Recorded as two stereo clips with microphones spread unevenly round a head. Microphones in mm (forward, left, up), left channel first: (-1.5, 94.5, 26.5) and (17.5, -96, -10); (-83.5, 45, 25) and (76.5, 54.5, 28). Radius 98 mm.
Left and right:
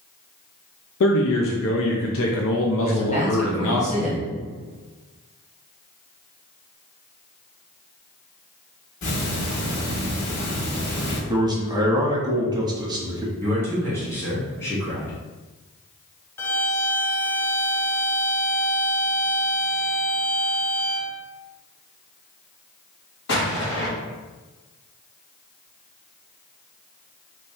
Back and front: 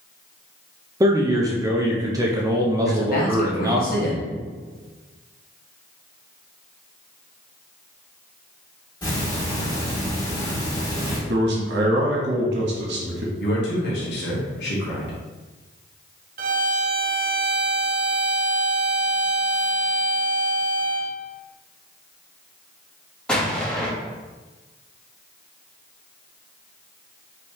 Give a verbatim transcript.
thirty years ago, you could take an old muzzle loader and not There was an ironic old justice. Could... You are too hasty, sir, she cried.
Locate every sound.
1.0 s a man speaking: 75° left, 0.7 m
2.8 s a man speaking: 155° left, 1.4 m
9.0 s ticking: 120° left, 2 m
11.3 s a man speaking: 15° right, 1.1 m
13.4 s a man speaking: 175° left, 1.3 m
16.4 s a violin: 25° left, 0.5 m
23.3 s an explosion: 100° left, 1.4 m